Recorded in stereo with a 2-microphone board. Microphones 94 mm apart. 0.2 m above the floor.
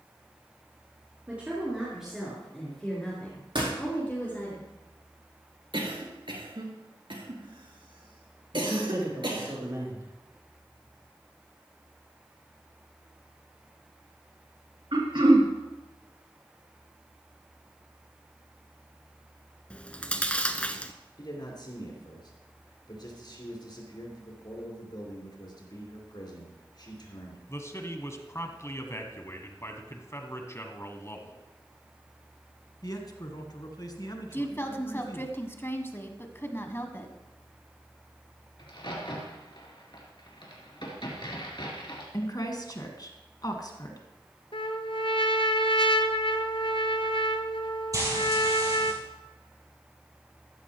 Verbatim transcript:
But trouble not yourself, and fear nothing. Only do as I do. It's difficult for the man. She did not see me at first, but just as she was disappearing through the portal of the building which was to be her prison, she turned. The city was promptly evacuated by the Confederate General Lovell. The expert hoped to replace the amateur. Jude felt himself drifting strangely, but could not help it. In Christ Church, Oxford.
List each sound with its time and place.
1.3 s a woman speaking: 15° right (ahead or behind), 3.5 m; by 4.5 s 25° left (ahead or behind), 4 m
3.5 s a door slam: 60° right (ahead or behind), 6 m
5.7 s a cough: 60° right (ahead or behind), 3 m
8.5 s a man speaking: 35° right (ahead or behind), 3.5 m
14.9 s throat clearing: 60° right (ahead or behind), 2.5 m
19.7 s chewing: 15° left (ahead or behind), 0.8 m
21.2 s a man speaking: 50° left (ahead or behind), 4 m
27.5 s a man speaking: 30° left (ahead or behind), 1.2 m
32.8 s a man speaking: 45° left (ahead or behind), 1.6 m
34.3 s a woman speaking: 25° left (ahead or behind), 1.2 m
38.6 s a crack: 60° left (ahead or behind), 3.5 m
42.1 s a woman speaking: 45° left (ahead or behind), 1.8 m
44.5 s a trumpet: 75° left (ahead or behind), 0.8 m
47.9 s frying: 40° right (ahead or behind), 3 m